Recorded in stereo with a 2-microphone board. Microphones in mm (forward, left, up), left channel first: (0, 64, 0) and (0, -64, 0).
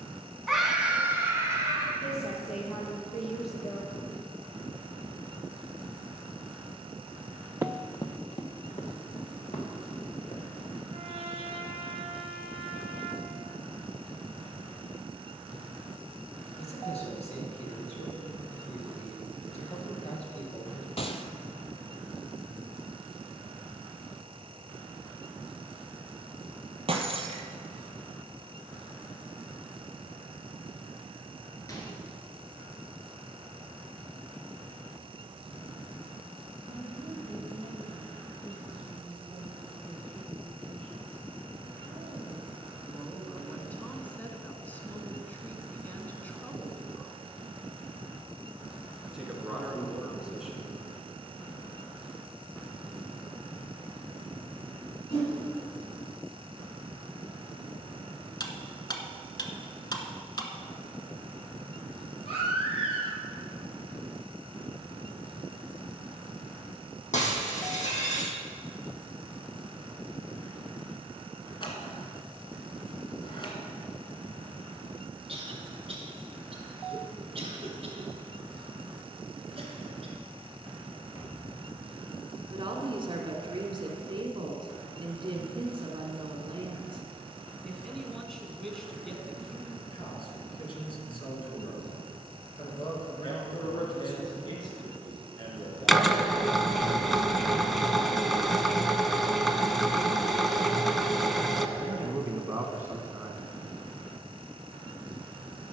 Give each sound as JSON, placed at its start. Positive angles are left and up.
{"t": 0.5, "sound": "a scream", "side_deg": 0, "distance_m": 1.6}
{"t": 2.0, "sound": "a woman speaking", "side_deg": 60, "distance_m": 3.0}
{"t": 7.6, "sound": "running footsteps", "side_deg": -20, "distance_m": 0.5}
{"t": 10.9, "sound": "a trumpet", "side_deg": -50, "distance_m": 2.5}
{"t": 16.6, "sound": "a man speaking", "side_deg": 60, "distance_m": 2.5}
{"t": 21.0, "sound": "a gunshot", "side_deg": 50, "distance_m": 0.7}
{"t": 26.9, "sound": "breaking glass", "side_deg": -50, "distance_m": 1.2}
{"t": 31.7, "sound": "a microwave", "side_deg": 30, "distance_m": 2.0}
{"t": 36.7, "sound": "a woman speaking", "side_deg": -45, "distance_m": 3.0}
{"t": 42.8, "sound": "a woman speaking", "side_deg": 15, "distance_m": 1.3}
{"t": 49.0, "sound": "a man speaking", "side_deg": -5, "distance_m": 1.7}
{"t": 55.1, "sound": "a whoosh", "side_deg": 50, "distance_m": 4.0}
{"t": 58.4, "sound": "cutlery clinking", "side_deg": 35, "distance_m": 1.0}
{"t": 62.2, "sound": "a baby crying", "side_deg": 50, "distance_m": 3.5}
{"t": 67.1, "sound": "breaking glass", "side_deg": 70, "distance_m": 2.5}
{"t": 71.6, "sound": "scissors", "side_deg": 40, "distance_m": 1.9}
{"t": 75.3, "sound": "a cough", "side_deg": -50, "distance_m": 2.0}
{"t": 81.2, "sound": "a thud", "side_deg": 65, "distance_m": 4.0}
{"t": 82.5, "sound": "a woman speaking", "side_deg": -40, "distance_m": 1.5}
{"t": 87.7, "sound": "a man speaking", "side_deg": 5, "distance_m": 1.2}
{"t": 89.9, "sound": "a man speaking", "side_deg": 40, "distance_m": 2.5}
{"t": 93.2, "sound": "a man speaking", "side_deg": 35, "distance_m": 3.0}
{"t": 95.9, "sound": "a drill", "side_deg": 0, "distance_m": 0.7}
{"t": 101.8, "sound": "a man speaking", "side_deg": -20, "distance_m": 1.0}